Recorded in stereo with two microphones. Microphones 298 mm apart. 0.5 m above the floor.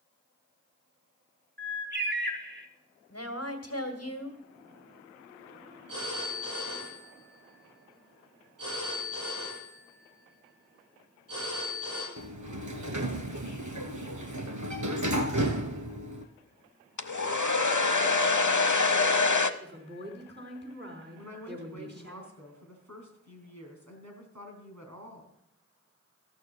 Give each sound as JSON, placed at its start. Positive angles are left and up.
{"t": 1.6, "sound": "a bird", "side_deg": -35, "distance_m": 1.6}
{"t": 3.1, "sound": "a woman speaking", "side_deg": 55, "distance_m": 2.0}
{"t": 5.9, "sound": "a phone ringing", "side_deg": -50, "distance_m": 8.5}
{"t": 12.2, "sound": "a sliding door", "side_deg": -75, "distance_m": 1.4}
{"t": 17.0, "sound": "a hair dryer", "side_deg": 75, "distance_m": 0.8}
{"t": 19.6, "sound": "a woman speaking", "side_deg": -35, "distance_m": 4.5}
{"t": 21.1, "sound": "a woman speaking", "side_deg": -70, "distance_m": 4.0}